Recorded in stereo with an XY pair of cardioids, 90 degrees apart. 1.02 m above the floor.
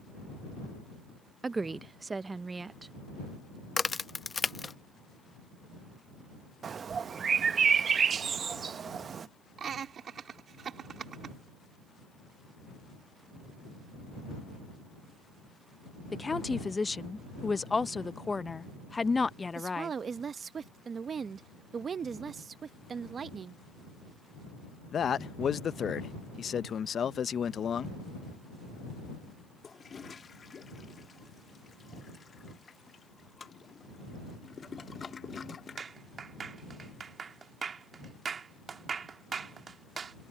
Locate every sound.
1.4 s a woman speaking: 30° right
3.8 s a crack: 30° left
6.6 s a bird: 55° right
9.6 s laughter: 60° right
16.1 s a woman speaking: 25° left
19.6 s a woman speaking: 50° right
24.9 s a man speaking: 55° left
29.6 s a toilet flushing: 40° left
35.8 s a clap: 50° right